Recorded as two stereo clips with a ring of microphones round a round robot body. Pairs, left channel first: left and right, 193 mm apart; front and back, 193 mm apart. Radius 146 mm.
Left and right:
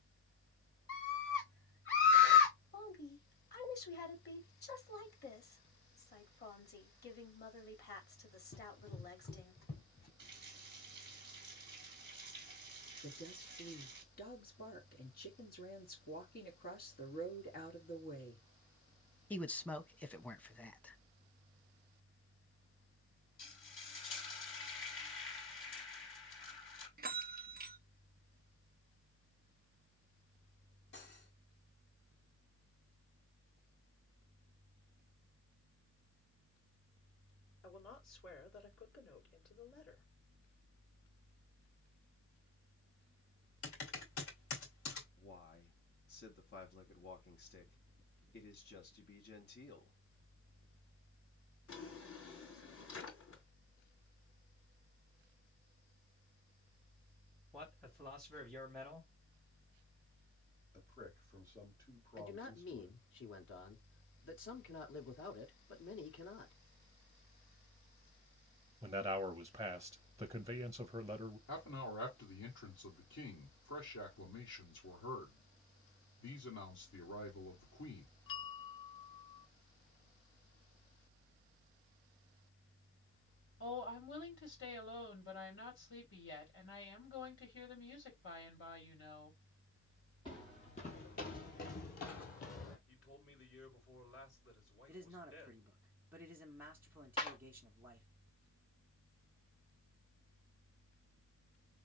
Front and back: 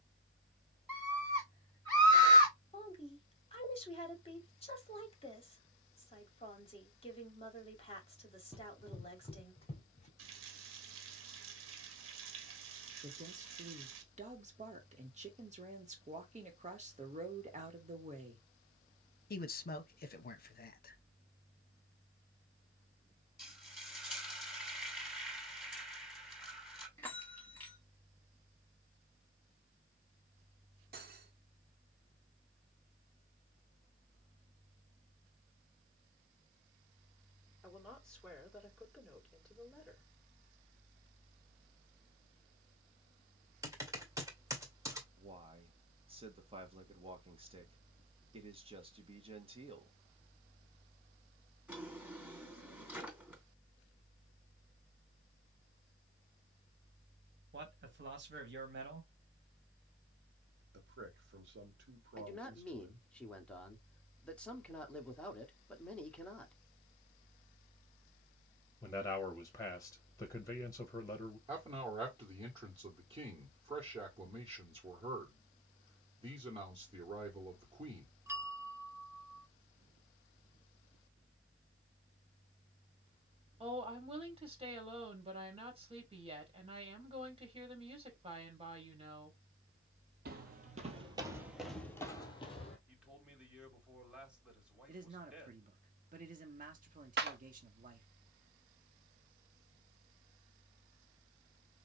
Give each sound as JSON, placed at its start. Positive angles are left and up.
{"t": 0.9, "sound": "a scream", "azimuth_deg": 85, "distance_m": 3.0}
{"t": 2.7, "sound": "a woman speaking", "azimuth_deg": 60, "distance_m": 2.5}
{"t": 8.5, "sound": "running footsteps", "azimuth_deg": 95, "distance_m": 1.3}
{"t": 10.2, "sound": "a running tap", "azimuth_deg": -165, "distance_m": 1.1}
{"t": 13.0, "sound": "a woman speaking", "azimuth_deg": 130, "distance_m": 2.0}
{"t": 19.3, "sound": "a man speaking", "azimuth_deg": 10, "distance_m": 0.9}
{"t": 23.4, "sound": "frying", "azimuth_deg": 90, "distance_m": 3.5}
{"t": 27.0, "sound": "a bell", "azimuth_deg": -80, "distance_m": 0.9}
{"t": 30.9, "sound": "cutlery clinking", "azimuth_deg": 140, "distance_m": 1.1}
{"t": 37.6, "sound": "a woman speaking", "azimuth_deg": 85, "distance_m": 3.0}
{"t": 43.6, "sound": "typing on a keyboard", "azimuth_deg": 105, "distance_m": 2.5}
{"t": 45.2, "sound": "a man speaking", "azimuth_deg": 120, "distance_m": 1.7}
{"t": 51.7, "sound": "a drawer", "azimuth_deg": 95, "distance_m": 3.0}
{"t": 57.5, "sound": "a man speaking", "azimuth_deg": 175, "distance_m": 1.7}
{"t": 60.7, "sound": "a man speaking", "azimuth_deg": 165, "distance_m": 1.8}
{"t": 62.2, "sound": "a man speaking", "azimuth_deg": 85, "distance_m": 1.6}
{"t": 68.8, "sound": "a man speaking", "azimuth_deg": -45, "distance_m": 0.9}
{"t": 71.5, "sound": "a man speaking", "azimuth_deg": 110, "distance_m": 2.0}
{"t": 78.3, "sound": "a bell", "azimuth_deg": 105, "distance_m": 1.0}
{"t": 83.6, "sound": "a woman speaking", "azimuth_deg": 120, "distance_m": 2.5}
{"t": 90.2, "sound": "footsteps", "azimuth_deg": 160, "distance_m": 1.2}
{"t": 92.9, "sound": "a man speaking", "azimuth_deg": 95, "distance_m": 3.0}
{"t": 94.9, "sound": "a man speaking", "azimuth_deg": -165, "distance_m": 1.0}
{"t": 97.2, "sound": "a clap", "azimuth_deg": 155, "distance_m": 1.3}